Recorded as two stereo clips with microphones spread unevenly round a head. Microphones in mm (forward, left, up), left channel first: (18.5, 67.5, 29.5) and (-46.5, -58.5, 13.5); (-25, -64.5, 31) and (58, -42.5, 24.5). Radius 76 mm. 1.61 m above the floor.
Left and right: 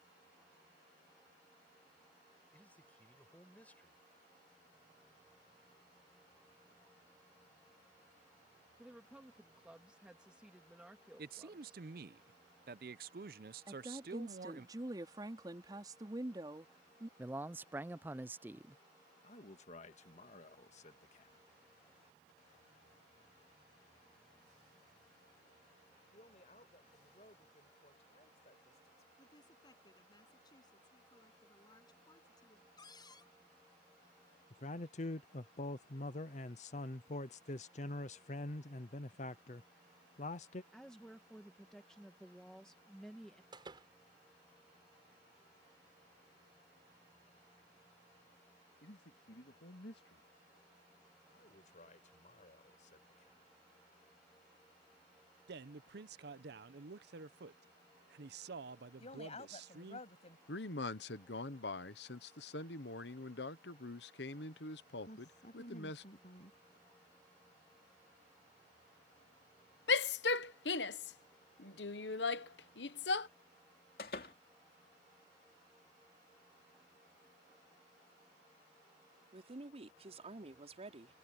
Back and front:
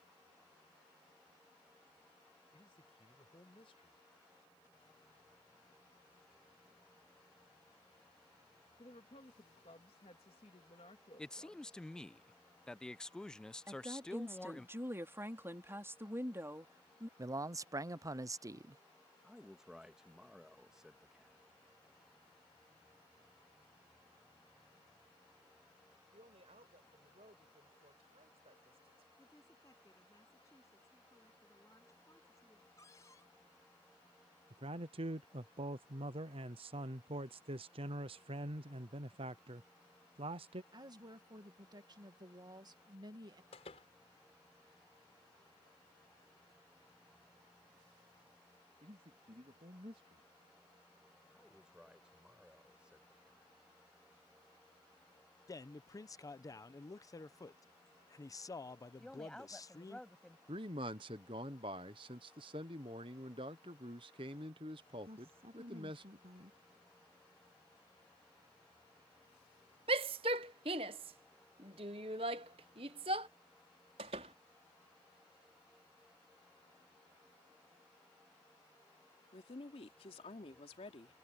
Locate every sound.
2.5 s a man speaking: 140° left
8.8 s a woman speaking: 160° left
11.2 s a man speaking: 85° right
13.7 s a woman speaking: 50° right
17.2 s a man speaking: 35° right
19.2 s a man speaking: 100° left
26.1 s a woman speaking: 15° left
29.2 s a woman speaking: 125° left
32.8 s a cupboard door: 125° left
34.5 s a man speaking: 15° left
40.7 s a woman speaking: 25° right
43.5 s a door slam: straight behind
48.8 s a man speaking: 45° left
51.3 s a man speaking: 100° left
55.5 s a man speaking: 115° right
59.0 s a woman speaking: 110° left
60.5 s a man speaking: 50° left
65.0 s a woman speaking: 20° left
69.9 s a shout: 50° left
74.0 s a door slam: 35° left
79.3 s a woman speaking: 165° right